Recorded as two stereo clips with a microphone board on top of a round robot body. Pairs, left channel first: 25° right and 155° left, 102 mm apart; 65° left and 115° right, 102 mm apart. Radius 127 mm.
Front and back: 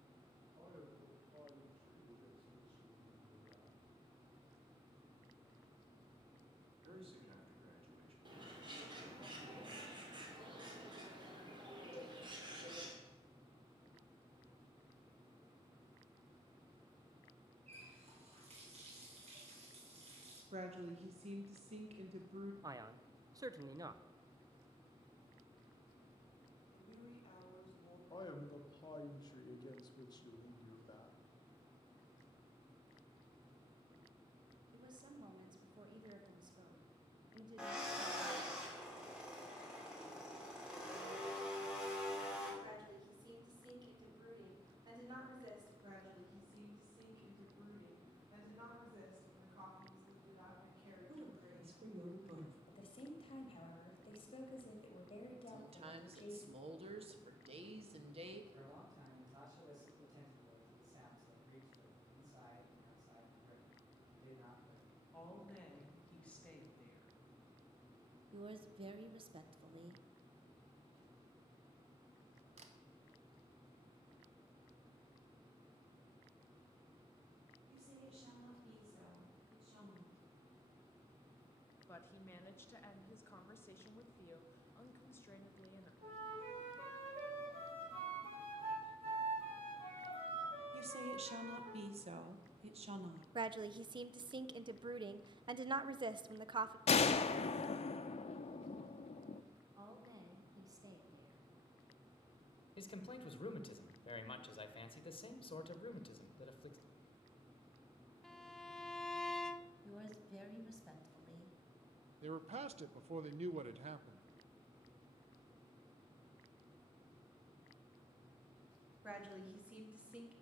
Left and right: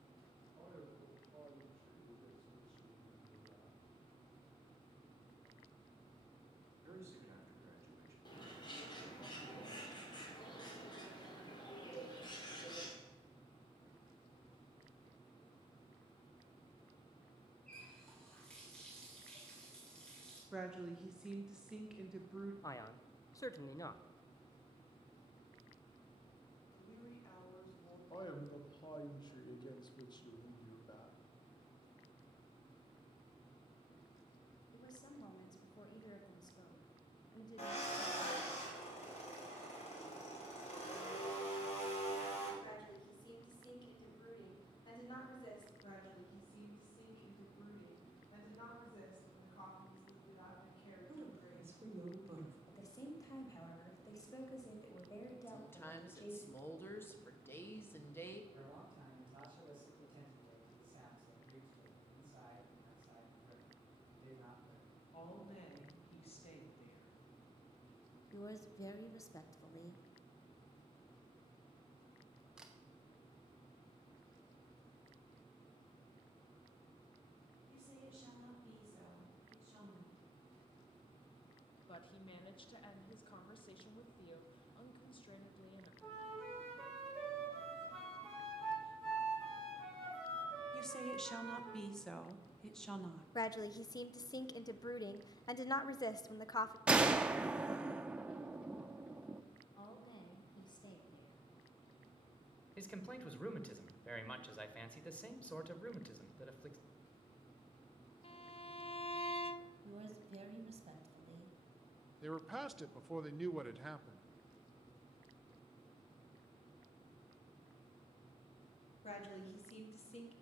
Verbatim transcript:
Very soon after graduation. Gradually, he seemed to sink into brood. Ion, certainly not. Weary hours will... I am the pine tree against which you lean your back. It was some moments before either of them spoke. We did not Gradually, he seemed to sink into brooding and did not resist. Gradually, he seemed to sink into brooding and did not resist when the coffee was lifted out of the carriage and praised. At the same time, however, they spoke as if it were very doubtful. Sometimes it smolders for days and days. For a long time, Natasha listened attentively to the sounds that reached her inside and outside the room. They did not move. All day, he stayed there. Yours very respectfully, you say it shall not be so. It shall not. But he managed to end his conversation with Theo unconstrainedly enough. You say it shall not be so. It shall not. Gradually, he seemed to sink into brooding and did not resist when the coffee... All day, he stayed there. His complaint was rheumatism, very much as I fancy the same sort of rheumatism that afflicts... Yours very respectfully. They were past it before they knew what had happened. Gradually, he seemed to sink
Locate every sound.
0.5 s a man speaking: 175° left, 8 m
6.8 s a man speaking: 175° right, 3 m
8.2 s a bird: 115° left, 2.0 m
11.9 s a cowbell: straight ahead, 2 m
17.7 s a running tap: 150° left, 3 m
20.5 s a woman speaking: 165° left, 1.0 m
22.6 s a man speaking: 115° left, 0.8 m
26.7 s a woman speaking: 15° left, 3 m
28.1 s a man speaking: 25° left, 1.5 m
34.7 s a woman speaking: 115° left, 1.3 m
37.6 s a drill: 75° left, 2.5 m
42.6 s a woman speaking: 110° left, 3.5 m
45.8 s a woman speaking: 105° left, 4 m
51.1 s a woman speaking: straight behind, 3 m
52.7 s a woman speaking: 10° left, 2.5 m
55.5 s a woman speaking: 135° left, 1.2 m
58.5 s a man speaking: 150° right, 7 m
65.1 s a woman speaking: 55° left, 2.5 m
68.3 s a woman speaking: 125° left, 0.8 m
72.6 s a camera shutter: 165° left, 1.0 m
77.7 s a woman speaking: 170° left, 7 m
81.9 s a woman speaking: 40° left, 1.2 m
86.0 s a flute: 150° left, 4.5 m
90.7 s a woman speaking: 150° left, 0.9 m
93.3 s a woman speaking: 120° left, 0.5 m
96.9 s a gunshot: 35° right, 0.6 m
99.8 s a woman speaking: 105° left, 1.3 m
102.8 s a man speaking: 10° right, 1.3 m
108.2 s a violin: 65° left, 0.6 m
109.8 s a woman speaking: 120° right, 1.4 m
112.2 s a man speaking: 160° left, 0.5 m
119.0 s a woman speaking: 80° left, 1.9 m